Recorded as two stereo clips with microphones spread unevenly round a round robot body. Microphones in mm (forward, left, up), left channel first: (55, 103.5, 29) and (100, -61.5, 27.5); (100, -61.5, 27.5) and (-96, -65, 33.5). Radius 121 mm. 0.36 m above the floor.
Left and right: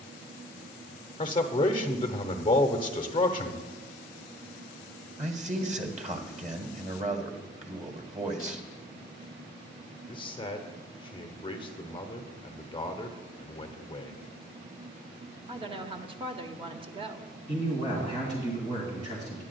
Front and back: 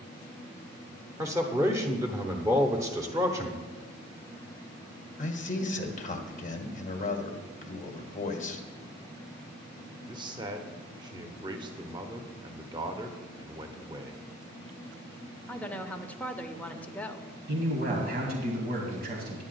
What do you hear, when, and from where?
1.2 s a man speaking: 120° left, 0.9 m
5.2 s a man speaking: 35° right, 1.6 m
10.1 s a man speaking: 130° left, 0.9 m
15.5 s a woman speaking: 70° right, 1.0 m
17.5 s a man speaking: 145° right, 2.5 m